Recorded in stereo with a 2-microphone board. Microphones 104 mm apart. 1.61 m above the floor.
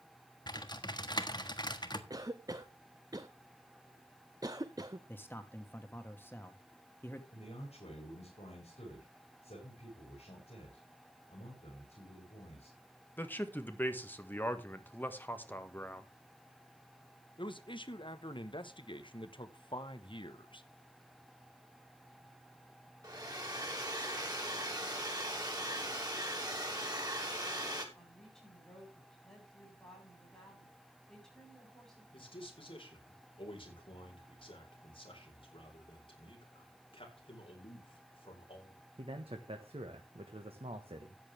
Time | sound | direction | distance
0.5 | typing on a keyboard | 40° left (ahead or behind) | 1.3 m
2.1 | a cough | 35° right (ahead or behind) | 0.7 m
5.1 | a man speaking | 20° left (ahead or behind) | 1.3 m
7.3 | a man speaking | 70° left (ahead or behind) | 6 m
13.2 | a man speaking | 20° left (ahead or behind) | 1.6 m
17.4 | a man speaking | 50° left (ahead or behind) | 1.2 m
23.0 | a hair dryer | 35° right (ahead or behind) | 3 m
27.9 | a woman speaking | 5° left (ahead or behind) | 8.5 m
32.1 | a man speaking | 55° left (ahead or behind) | 4.5 m
39.0 | a man speaking | 60° right (ahead or behind) | 1.4 m